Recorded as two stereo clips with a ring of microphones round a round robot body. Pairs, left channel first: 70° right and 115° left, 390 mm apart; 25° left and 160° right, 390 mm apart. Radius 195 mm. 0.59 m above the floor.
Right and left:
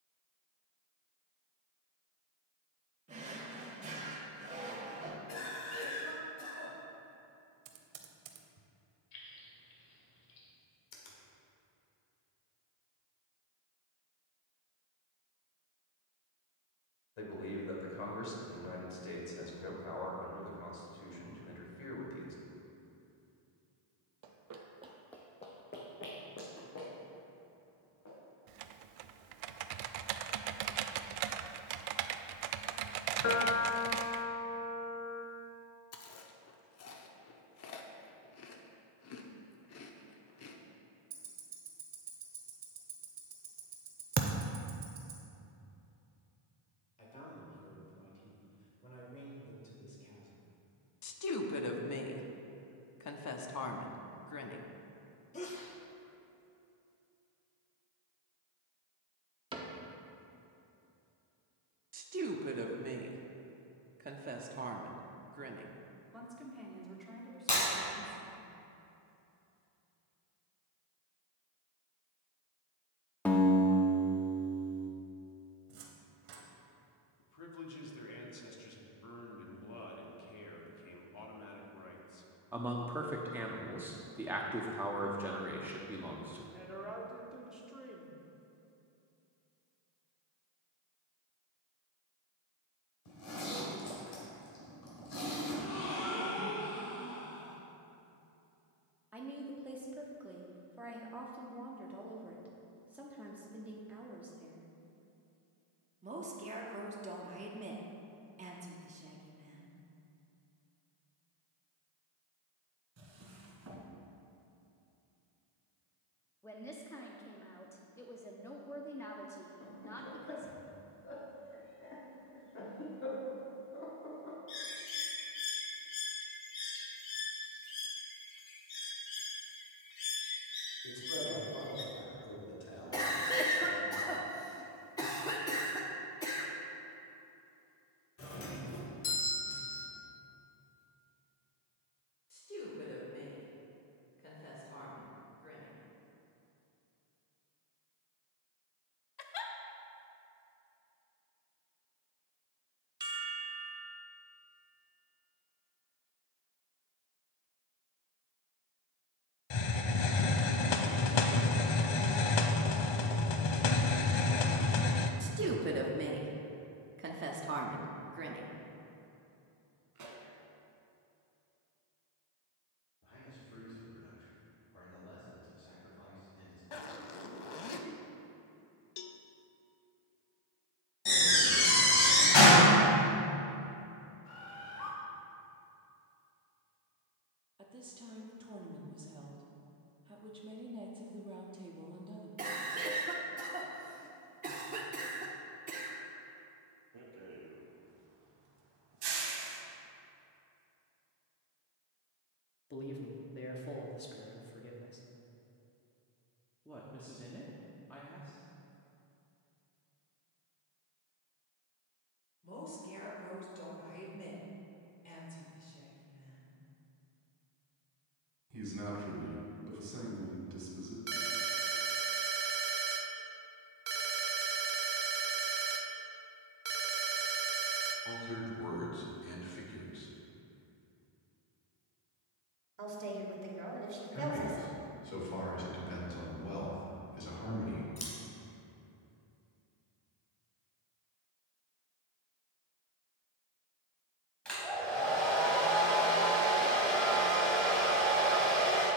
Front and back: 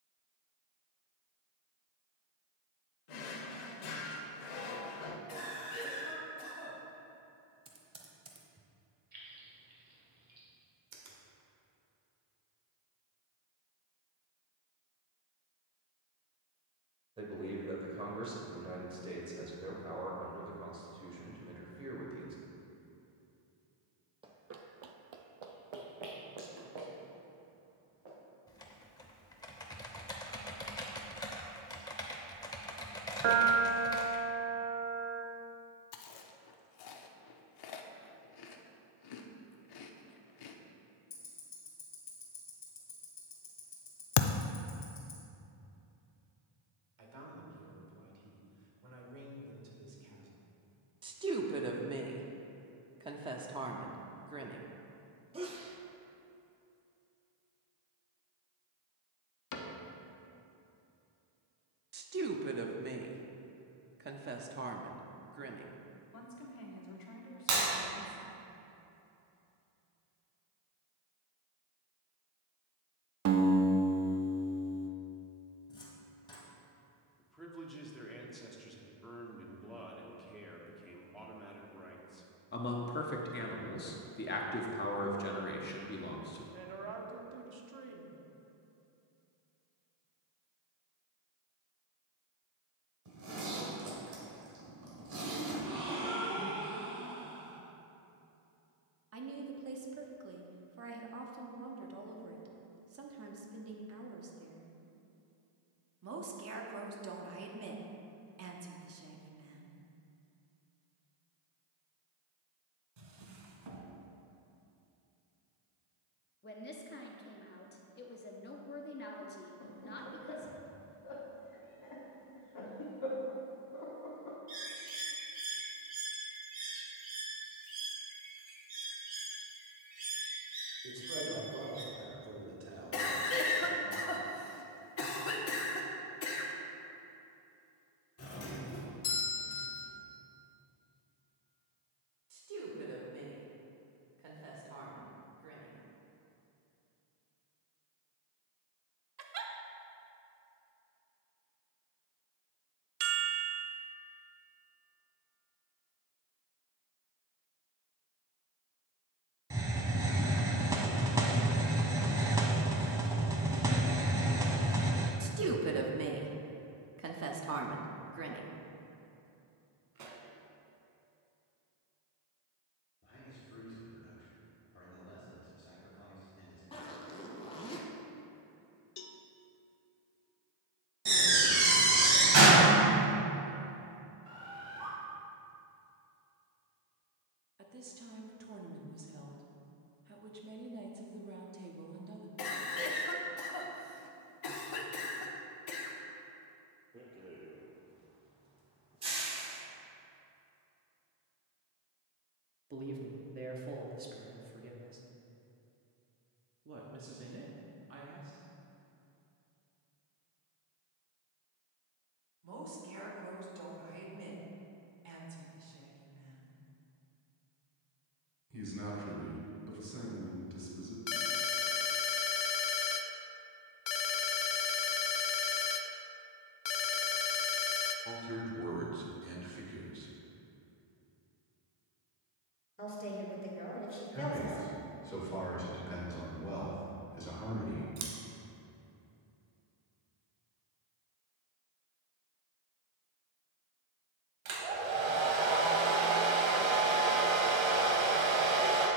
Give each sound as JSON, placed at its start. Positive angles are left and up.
{"t": 3.1, "sound": "a drawer", "azimuth_deg": 40, "distance_m": 0.8}
{"t": 5.3, "sound": "a cough", "azimuth_deg": -15, "distance_m": 2.5}
{"t": 7.7, "sound": "typing on a keyboard", "azimuth_deg": 125, "distance_m": 1.0}
{"t": 9.1, "sound": "keys jangling", "azimuth_deg": -90, "distance_m": 2.0}
{"t": 10.9, "sound": "a finger snap", "azimuth_deg": -110, "distance_m": 1.7}
{"t": 17.2, "sound": "a man speaking", "azimuth_deg": -80, "distance_m": 1.9}
{"t": 24.2, "sound": "running footsteps", "azimuth_deg": 125, "distance_m": 0.9}
{"t": 28.5, "sound": "typing on a keyboard", "azimuth_deg": 105, "distance_m": 0.5}
{"t": 33.2, "sound": "a piano", "azimuth_deg": -130, "distance_m": 0.8}
{"t": 35.9, "sound": "chewing", "azimuth_deg": -15, "distance_m": 0.7}
{"t": 41.1, "sound": "ticking", "azimuth_deg": 75, "distance_m": 1.9}
{"t": 44.2, "sound": "a thud", "azimuth_deg": 40, "distance_m": 0.5}
{"t": 47.0, "sound": "a man speaking", "azimuth_deg": -140, "distance_m": 2.0}
{"t": 51.0, "sound": "a woman speaking", "azimuth_deg": -85, "distance_m": 0.8}
{"t": 55.3, "sound": "a sneeze", "azimuth_deg": -105, "distance_m": 0.6}
{"t": 59.5, "sound": "a cupboard door", "azimuth_deg": 40, "distance_m": 0.9}
{"t": 61.9, "sound": "a woman speaking", "azimuth_deg": 160, "distance_m": 0.7}
{"t": 66.1, "sound": "a woman speaking", "azimuth_deg": 20, "distance_m": 1.5}
{"t": 67.5, "sound": "breaking glass", "azimuth_deg": -140, "distance_m": 3.0}
{"t": 73.2, "sound": "a guitar", "azimuth_deg": -150, "distance_m": 0.7}
{"t": 75.7, "sound": "a cupboard door", "azimuth_deg": 100, "distance_m": 1.4}
{"t": 77.2, "sound": "a man speaking", "azimuth_deg": -65, "distance_m": 1.2}
{"t": 82.5, "sound": "a man speaking", "azimuth_deg": 35, "distance_m": 0.8}
{"t": 86.5, "sound": "a woman speaking", "azimuth_deg": -160, "distance_m": 1.1}
{"t": 93.0, "sound": "a zipper", "azimuth_deg": -110, "distance_m": 2.5}
{"t": 95.5, "sound": "a gasp", "azimuth_deg": -90, "distance_m": 1.4}
{"t": 99.1, "sound": "a woman speaking", "azimuth_deg": -165, "distance_m": 1.1}
{"t": 106.0, "sound": "a woman speaking", "azimuth_deg": 175, "distance_m": 1.0}
{"t": 113.0, "sound": "a drawer", "azimuth_deg": 170, "distance_m": 1.5}
{"t": 116.4, "sound": "a woman speaking", "azimuth_deg": 5, "distance_m": 0.8}
{"t": 119.6, "sound": "laughter", "azimuth_deg": -10, "distance_m": 1.0}
{"t": 124.5, "sound": "a bird", "azimuth_deg": -90, "distance_m": 1.2}
{"t": 130.8, "sound": "a man speaking", "azimuth_deg": -105, "distance_m": 1.8}
{"t": 132.9, "sound": "a cough", "azimuth_deg": 5, "distance_m": 0.9}
{"t": 138.2, "sound": "a doorbell", "azimuth_deg": -20, "distance_m": 1.6}
{"t": 142.3, "sound": "a woman speaking", "azimuth_deg": -135, "distance_m": 1.6}
{"t": 149.2, "sound": "a giggle", "azimuth_deg": -105, "distance_m": 0.7}
{"t": 153.0, "sound": "a chime", "azimuth_deg": -170, "distance_m": 0.6}
{"t": 159.5, "sound": "a hiss", "azimuth_deg": -75, "distance_m": 0.7}
{"t": 165.2, "sound": "a woman speaking", "azimuth_deg": 165, "distance_m": 0.8}
{"t": 169.9, "sound": "a pop", "azimuth_deg": 160, "distance_m": 1.3}
{"t": 173.0, "sound": "a man speaking", "azimuth_deg": -30, "distance_m": 1.8}
{"t": 176.7, "sound": "a zipper", "azimuth_deg": -55, "distance_m": 0.8}
{"t": 179.0, "sound": "a cowbell", "azimuth_deg": -30, "distance_m": 0.6}
{"t": 181.1, "sound": "a door slam", "azimuth_deg": -105, "distance_m": 3.0}
{"t": 184.2, "sound": "a bird", "azimuth_deg": -80, "distance_m": 1.9}
{"t": 187.6, "sound": "a woman speaking", "azimuth_deg": 175, "distance_m": 1.0}
{"t": 192.4, "sound": "a cough", "azimuth_deg": 45, "distance_m": 0.9}
{"t": 196.9, "sound": "a rattle", "azimuth_deg": 125, "distance_m": 1.5}
{"t": 202.7, "sound": "a man speaking", "azimuth_deg": -110, "distance_m": 1.1}
{"t": 206.7, "sound": "a woman speaking", "azimuth_deg": -150, "distance_m": 1.0}
{"t": 212.4, "sound": "a woman speaking", "azimuth_deg": -135, "distance_m": 2.0}
{"t": 218.5, "sound": "a man speaking", "azimuth_deg": 140, "distance_m": 2.5}
{"t": 221.1, "sound": "a ringtone", "azimuth_deg": 45, "distance_m": 0.7}
{"t": 228.1, "sound": "a man speaking", "azimuth_deg": -105, "distance_m": 1.7}
{"t": 232.8, "sound": "a woman speaking", "azimuth_deg": 90, "distance_m": 2.0}
{"t": 234.1, "sound": "a man speaking", "azimuth_deg": -60, "distance_m": 2.5}
{"t": 238.0, "sound": "scissors", "azimuth_deg": -140, "distance_m": 1.7}
{"t": 244.4, "sound": "a hair dryer", "azimuth_deg": -155, "distance_m": 2.0}